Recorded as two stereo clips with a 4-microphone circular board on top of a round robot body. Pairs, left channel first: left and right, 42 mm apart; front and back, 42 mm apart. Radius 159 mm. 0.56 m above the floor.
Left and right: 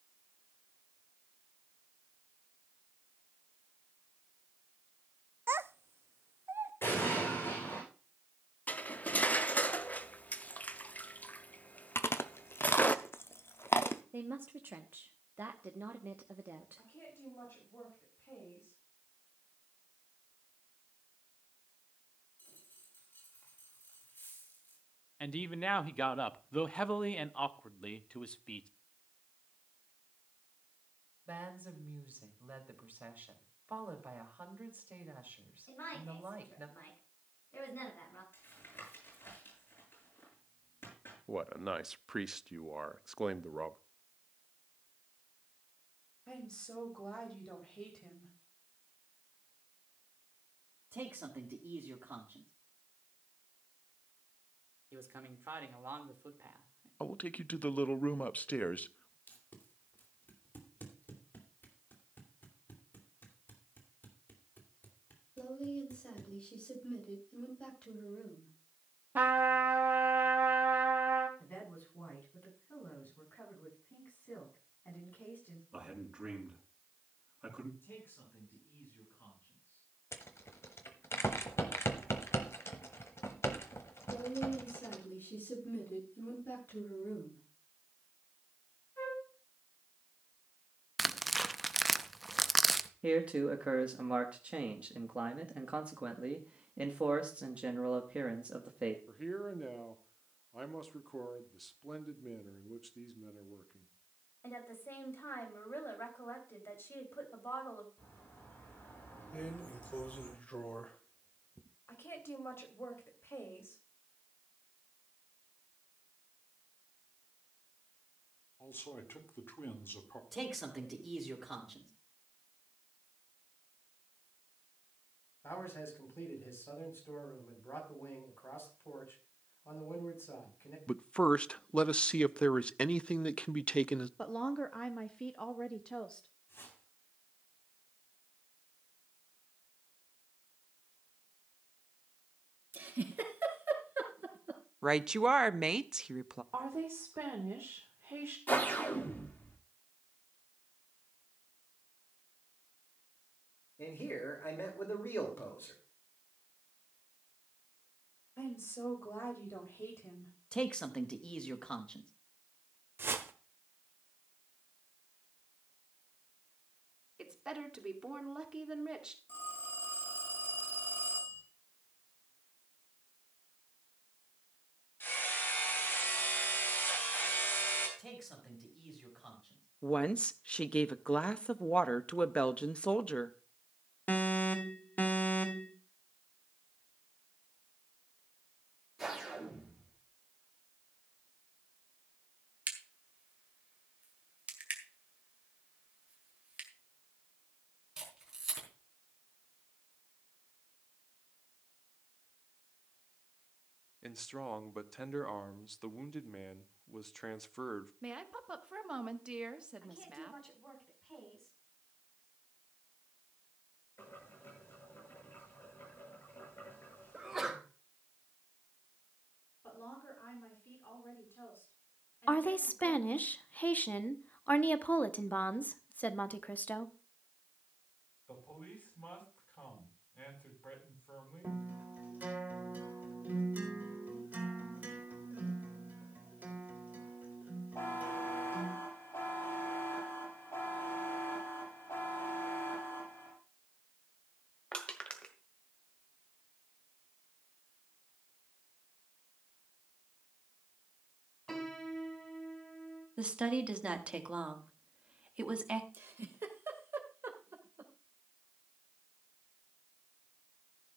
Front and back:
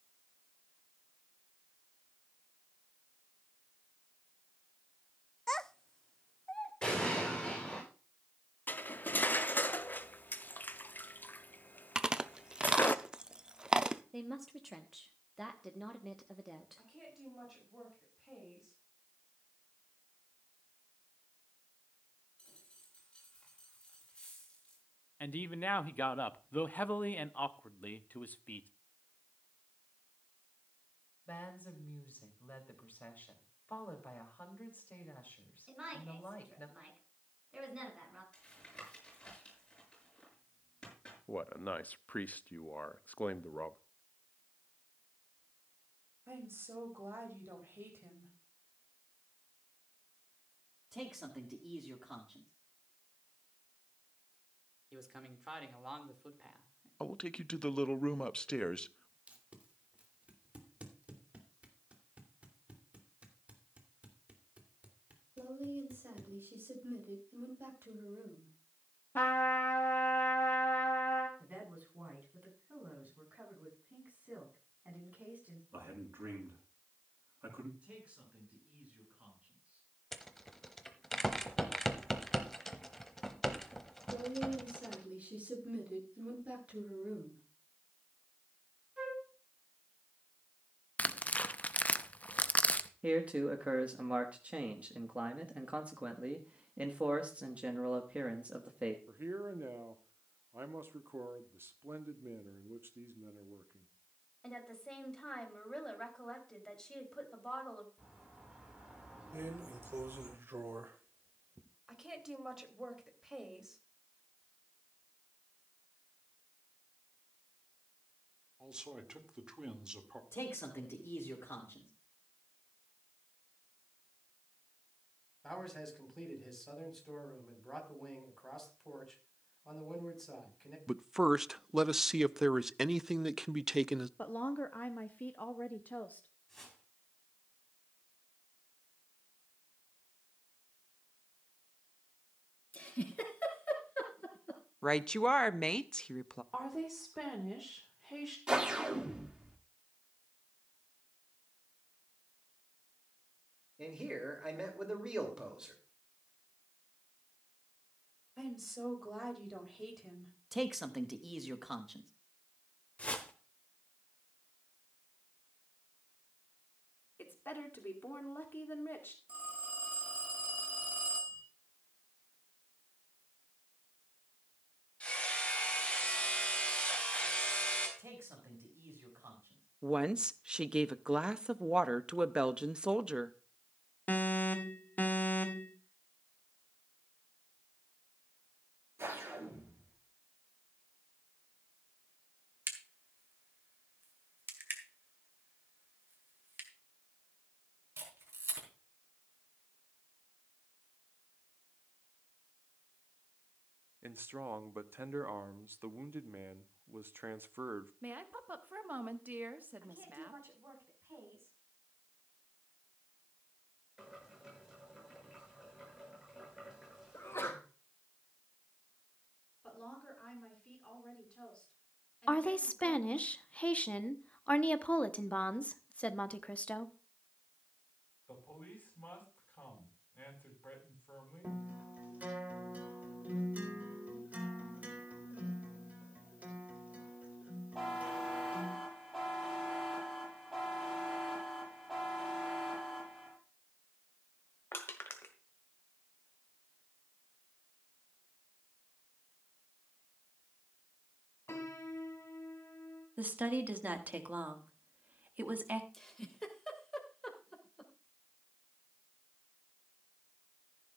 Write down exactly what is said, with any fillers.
They must retrench. That did not admit of a doubt. I can't do much work that pays. And even now he got up, though heavily and awkwardly, to his feet. Bands of music led the procession, followed by a hundred state ushers. In my and case, the like. No- Mike, there was none of that, Rob. What a nice priest you are, exclaimed the robber. I am so glad you don't hate him. Take something to ease your conscience. He was coming trotting along the footpath. I will take you to the little room upstairs. Slowly and sadly she submitted and went back to her room. The bed was white, but the pillows were covered with pink silk and encased in... I hadn't dreamed. I couldn't... Take something to ease your conscience. Slowly and sadly she submitted and went back to her room. Here too occurs a marked change in climate and consequently in forests and general appearance of the faith. For here and now, I must record the splendid manner in which these men are working. And at the same time, Marilla recollected that she had put the bottle of... in and close in a drawer. I can't do much at work that pays. Also, I took the twins apart. Take something to ease your conscience. Bowers has completed his southern storeroom and brought the wing across the porch on the windward side. Connect- but first, let us see if there is anything that can be taken as... But longer I my feet already toast. Right you are, mate, he replied. Are they Spanish? Haitian? And here I met with a real poser. I am so glad you don't hate him. Take something to ease your conscience. It's better to be born lucky than rich. Take something to ease your conscience. Once she gave a glass of water to a Belgian soldier. In strong but tender arms, the wounded man was transferred. May I pop up for a moment, dear? Said Miss Mapp. I can't do much at work that pays. But longer I my feet already toast. Are they Spanish, Haitian, or Neapolitan bonds? Said Monte Cristo. The police must come, answered Breton firmly. The study does not take long. It was act-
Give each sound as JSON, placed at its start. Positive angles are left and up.
{"t": 5.5, "sound": "a child speaking", "azimuth_deg": -80, "distance_m": 0.5}
{"t": 6.8, "sound": "an explosion", "azimuth_deg": 70, "distance_m": 9.0}
{"t": 8.7, "sound": "cutlery clinking", "azimuth_deg": 40, "distance_m": 0.8}
{"t": 11.9, "sound": "chewing", "azimuth_deg": 105, "distance_m": 0.6}
{"t": 14.1, "sound": "a woman speaking", "azimuth_deg": -95, "distance_m": 1.3}
{"t": 16.8, "sound": "a woman speaking", "azimuth_deg": 95, "distance_m": 6.0}
{"t": 22.4, "sound": "a dropped coin", "azimuth_deg": 70, "distance_m": 7.5}
{"t": 25.2, "sound": "a man speaking", "azimuth_deg": 30, "distance_m": 0.9}
{"t": 31.3, "sound": "a woman speaking", "azimuth_deg": -50, "distance_m": 3.0}
{"t": 35.7, "sound": "a woman speaking", "azimuth_deg": 110, "distance_m": 7.0}
{"t": 38.3, "sound": "tapping", "azimuth_deg": 70, "distance_m": 8.0}
{"t": 41.3, "sound": "a man speaking", "azimuth_deg": -15, "distance_m": 0.7}
{"t": 46.3, "sound": "a woman speaking", "azimuth_deg": 160, "distance_m": 5.0}
{"t": 50.9, "sound": "a man speaking", "azimuth_deg": -100, "distance_m": 2.0}
{"t": 54.9, "sound": "a man speaking", "azimuth_deg": -105, "distance_m": 2.5}
{"t": 57.0, "sound": "a man speaking", "azimuth_deg": 60, "distance_m": 0.7}
{"t": 59.3, "sound": "tape being pulled", "azimuth_deg": 120, "distance_m": 2.5}
{"t": 65.4, "sound": "a woman speaking", "azimuth_deg": 155, "distance_m": 5.0}
{"t": 69.2, "sound": "a trumpet", "azimuth_deg": -50, "distance_m": 0.6}
{"t": 71.4, "sound": "a woman speaking", "azimuth_deg": 130, "distance_m": 8.0}
{"t": 75.7, "sound": "a man speaking", "azimuth_deg": -165, "distance_m": 6.5}
{"t": 77.8, "sound": "a man speaking", "azimuth_deg": 120, "distance_m": 8.5}
{"t": 80.1, "sound": "a rattle", "azimuth_deg": 80, "distance_m": 0.9}
{"t": 84.1, "sound": "a woman speaking", "azimuth_deg": 120, "distance_m": 9.5}
{"t": 89.0, "sound": "a flute", "azimuth_deg": 105, "distance_m": 6.0}
{"t": 91.0, "sound": "tearing paper", "azimuth_deg": 0, "distance_m": 0.9}
{"t": 93.0, "sound": "a man speaking", "azimuth_deg": -135, "distance_m": 1.5}
{"t": 99.1, "sound": "a man speaking", "azimuth_deg": 180, "distance_m": 1.2}
{"t": 104.4, "sound": "a woman speaking", "azimuth_deg": 75, "distance_m": 3.5}
{"t": 108.0, "sound": "a bird", "azimuth_deg": 105, "distance_m": 8.0}
{"t": 109.3, "sound": "a drawer", "azimuth_deg": 145, "distance_m": 1.1}
{"t": 111.9, "sound": "a woman speaking", "azimuth_deg": 100, "distance_m": 3.0}
{"t": 118.6, "sound": "a man speaking", "azimuth_deg": 110, "distance_m": 2.5}
{"t": 120.3, "sound": "a man speaking", "azimuth_deg": 0, "distance_m": 3.0}
{"t": 125.4, "sound": "a man speaking", "azimuth_deg": 80, "distance_m": 4.5}
{"t": 130.9, "sound": "a man speaking", "azimuth_deg": 110, "distance_m": 0.6}
{"t": 134.2, "sound": "a woman speaking", "azimuth_deg": 30, "distance_m": 0.9}
{"t": 136.5, "sound": "a whoosh", "azimuth_deg": 80, "distance_m": 5.5}
{"t": 142.7, "sound": "a giggle", "azimuth_deg": -55, "distance_m": 3.0}
{"t": 144.8, "sound": "a woman speaking", "azimuth_deg": -40, "distance_m": 0.7}
{"t": 146.5, "sound": "a woman speaking", "azimuth_deg": -95, "distance_m": 2.0}
{"t": 148.5, "sound": "a whoosh", "azimuth_deg": 115, "distance_m": 2.0}
{"t": 153.8, "sound": "a man speaking", "azimuth_deg": 105, "distance_m": 3.0}
{"t": 158.4, "sound": "a woman speaking", "azimuth_deg": 90, "distance_m": 4.5}
{"t": 160.5, "sound": "a man speaking", "azimuth_deg": 100, "distance_m": 1.3}
{"t": 163.0, "sound": "a whoosh", "azimuth_deg": -60, "distance_m": 0.9}
{"t": 167.2, "sound": "a woman speaking", "azimuth_deg": -25, "distance_m": 2.5}
{"t": 169.3, "sound": "a phone ringing", "azimuth_deg": 130, "distance_m": 8.5}
{"t": 175.0, "sound": "hammering", "azimuth_deg": 60, "distance_m": 4.0}
{"t": 178.0, "sound": "a man speaking", "azimuth_deg": 175, "distance_m": 5.5}
{"t": 179.8, "sound": "a woman speaking", "azimuth_deg": 125, "distance_m": 0.8}
{"t": 184.1, "sound": "an alarm", "azimuth_deg": 45, "distance_m": 1.5}
{"t": 189.0, "sound": "a whoosh", "azimuth_deg": -175, "distance_m": 5.5}
{"t": 192.7, "sound": "a crack", "azimuth_deg": -145, "distance_m": 1.9}
{"t": 198.0, "sound": "a camera shutter", "azimuth_deg": -165, "distance_m": 4.5}
{"t": 204.0, "sound": "a man speaking", "azimuth_deg": 170, "distance_m": 0.9}
{"t": 208.0, "sound": "a woman speaking", "azimuth_deg": -150, "distance_m": 1.5}
{"t": 209.8, "sound": "a woman speaking", "azimuth_deg": 170, "distance_m": 5.5}
{"t": 214.0, "sound": "boiling", "azimuth_deg": 100, "distance_m": 7.5}
{"t": 217.1, "sound": "a sneeze", "azimuth_deg": -10, "distance_m": 3.5}
{"t": 219.6, "sound": "a woman speaking", "azimuth_deg": 65, "distance_m": 8.5}
{"t": 222.3, "sound": "a woman speaking", "azimuth_deg": 50, "distance_m": 1.1}
{"t": 228.3, "sound": "a man speaking", "azimuth_deg": 45, "distance_m": 5.0}
{"t": 231.4, "sound": "a guitar", "azimuth_deg": -135, "distance_m": 4.0}
{"t": 237.8, "sound": "a buzzer", "azimuth_deg": 90, "distance_m": 7.5}
{"t": 244.7, "sound": "crushing", "azimuth_deg": 25, "distance_m": 1.5}
{"t": 251.5, "sound": "a piano", "azimuth_deg": 10, "distance_m": 2.0}
{"t": 253.2, "sound": "a woman speaking", "azimuth_deg": -145, "distance_m": 1.8}
{"t": 255.9, "sound": "a giggle", "azimuth_deg": -80, "distance_m": 2.0}